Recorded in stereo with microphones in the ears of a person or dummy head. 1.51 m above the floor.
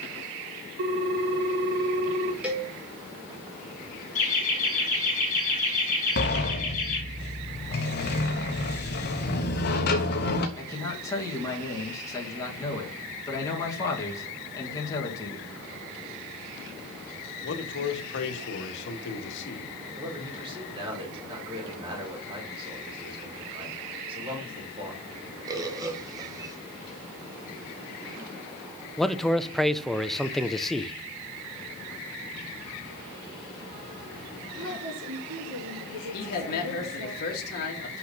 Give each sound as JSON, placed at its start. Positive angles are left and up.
{"t": 0.8, "sound": "a ringtone", "side_deg": -60, "distance_m": 1.1}
{"t": 2.4, "sound": "a cowbell", "side_deg": -10, "distance_m": 1.5}
{"t": 4.2, "sound": "laughter", "side_deg": 50, "distance_m": 2.5}
{"t": 6.2, "sound": "a sliding door", "side_deg": 50, "distance_m": 0.9}
{"t": 10.6, "sound": "a man speaking", "side_deg": 20, "distance_m": 2.0}
{"t": 17.4, "sound": "a man speaking", "side_deg": 70, "distance_m": 1.7}
{"t": 20.0, "sound": "a man speaking", "side_deg": -25, "distance_m": 4.5}
{"t": 25.5, "sound": "a bird", "side_deg": -20, "distance_m": 1.2}
{"t": 29.0, "sound": "a man speaking", "side_deg": 5, "distance_m": 0.5}
{"t": 34.6, "sound": "a woman speaking", "side_deg": -85, "distance_m": 3.5}
{"t": 36.1, "sound": "a man speaking", "side_deg": 55, "distance_m": 2.0}